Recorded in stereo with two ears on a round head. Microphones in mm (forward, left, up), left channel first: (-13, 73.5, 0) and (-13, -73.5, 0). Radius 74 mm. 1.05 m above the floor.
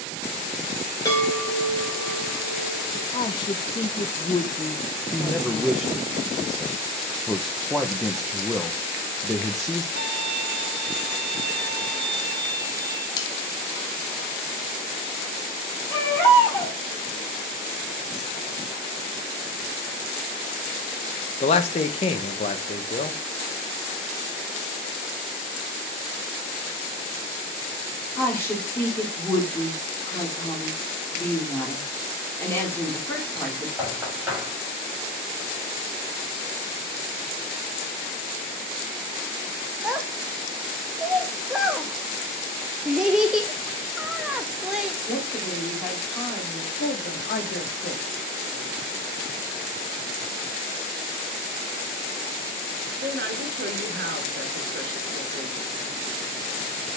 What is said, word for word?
I should think it would be. He never wished it. Was quite against her will. They had ceased. The last day came in Black Gabriel. I should think it would be, cried Tommy, beating at it, and answering the first part of it. Yesterday we had time and told them I just quit. Then I will show you how to make a special celebration.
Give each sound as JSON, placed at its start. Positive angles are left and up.
{"t": 1.1, "sound": "a chime", "side_deg": 20, "distance_m": 3.0}
{"t": 3.1, "sound": "a woman speaking", "side_deg": 25, "distance_m": 0.6}
{"t": 5.1, "sound": "a man speaking", "side_deg": 0, "distance_m": 0.7}
{"t": 10.0, "sound": "a violin", "side_deg": -55, "distance_m": 1.8}
{"t": 13.2, "sound": "cutlery clinking", "side_deg": 25, "distance_m": 0.9}
{"t": 15.9, "sound": "a baby crying", "side_deg": 20, "distance_m": 3.5}
{"t": 21.4, "sound": "a man speaking", "side_deg": 35, "distance_m": 0.8}
{"t": 28.2, "sound": "a woman speaking", "side_deg": 15, "distance_m": 3.0}
{"t": 33.8, "sound": "knocking", "side_deg": -15, "distance_m": 4.0}
{"t": 39.8, "sound": "a child speaking", "side_deg": -5, "distance_m": 0.6}
{"t": 45.1, "sound": "a woman speaking", "side_deg": 15, "distance_m": 3.0}
{"t": 46.8, "sound": "a woman speaking", "side_deg": 60, "distance_m": 1.7}
{"t": 53.0, "sound": "a woman speaking", "side_deg": -65, "distance_m": 2.5}